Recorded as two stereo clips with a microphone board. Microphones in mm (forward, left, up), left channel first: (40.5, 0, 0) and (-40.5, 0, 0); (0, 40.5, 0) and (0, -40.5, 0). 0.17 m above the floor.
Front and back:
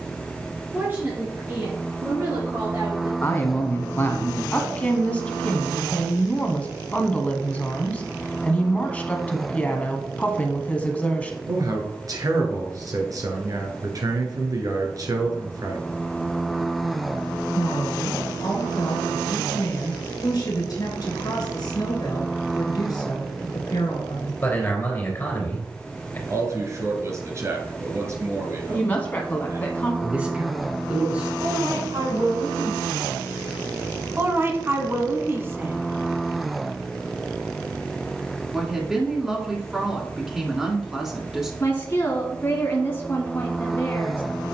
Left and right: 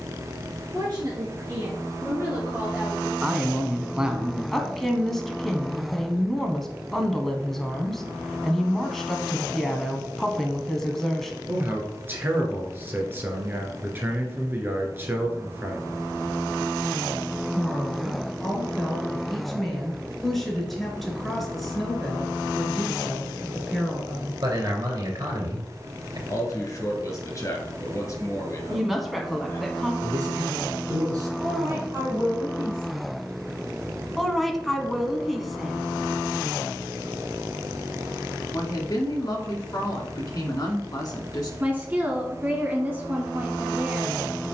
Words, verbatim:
Fortunately for Ian, Marilla crawled out. I am only the clown. Up came Mister King with an enormous bundle in his arms, and he marched up to the piano, puffing with his exertion. Oh, how terrible, said Sonia, returning from the yard, chilled and frightened. No, all felt that each man who should attempt to cross the snow belt would do so at the peril of. But in our money economy, all too short was the check, but once more we hope. You must recollect that confidence. All right, I will, he said. All right, I will, he said. What had been a lovely frolic became an unpleasant dis- My skill, greater in this one point than there,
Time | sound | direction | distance
0.7 | a woman speaking | 125° right | 2.5 m
3.2 | a man speaking | 15° right | 1.1 m
4.5 | a woman speaking | 15° left | 1.1 m
11.5 | a man speaking | 150° right | 2 m
17.6 | a woman speaking | 5° left | 2 m
24.4 | a man speaking | 60° right | 3 m
26.3 | a man speaking | 135° left | 2.5 m
28.7 | a woman speaking | straight ahead | 1.2 m
30.0 | a man speaking | 110° right | 2.5 m
31.4 | a woman speaking | 145° right | 4 m
34.2 | a woman speaking | straight behind | 1.1 m
38.5 | a woman speaking | 95° left | 1.5 m
41.6 | a woman speaking | 40° right | 1.2 m